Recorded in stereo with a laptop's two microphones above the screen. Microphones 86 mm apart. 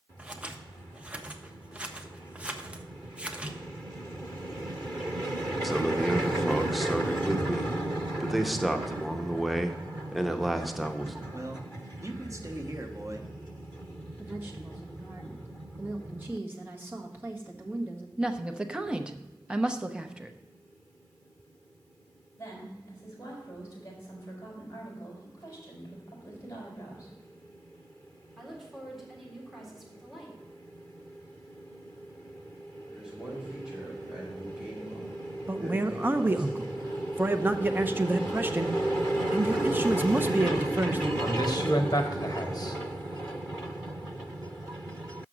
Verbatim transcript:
Some of the other frogs started with me, but they stopped along the way, and at last I was... Well, you can stay here, boy. The vegetables in the garden, the milk and cheese that I saw placed at the windows of... Nothing of the kind. I must look after it. Then, as his wife rose to get some forgotten article, he questioned with uplifted eyebrows. I looked forward to any new crisis with the light. There's one feature that will gain on. But where are we, Uncle? For I have not yet asked you that question, and your instruments must be able to furnish them. Unless you went back to the house.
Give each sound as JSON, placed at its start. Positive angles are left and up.
{"t": 0.2, "sound": "scissors", "side_deg": -15, "distance_m": 0.7}
{"t": 5.6, "sound": "a man speaking", "side_deg": 0, "distance_m": 0.5}
{"t": 11.3, "sound": "a man speaking", "side_deg": -35, "distance_m": 0.9}
{"t": 14.2, "sound": "a woman speaking", "side_deg": -25, "distance_m": 1.7}
{"t": 18.2, "sound": "a woman speaking", "side_deg": -10, "distance_m": 0.8}
{"t": 22.4, "sound": "a woman speaking", "side_deg": 35, "distance_m": 4.5}
{"t": 28.4, "sound": "a woman speaking", "side_deg": 0, "distance_m": 3.5}
{"t": 32.9, "sound": "a man speaking", "side_deg": -10, "distance_m": 4.5}
{"t": 35.5, "sound": "a man speaking", "side_deg": -20, "distance_m": 0.6}
{"t": 41.2, "sound": "a man speaking", "side_deg": 50, "distance_m": 1.3}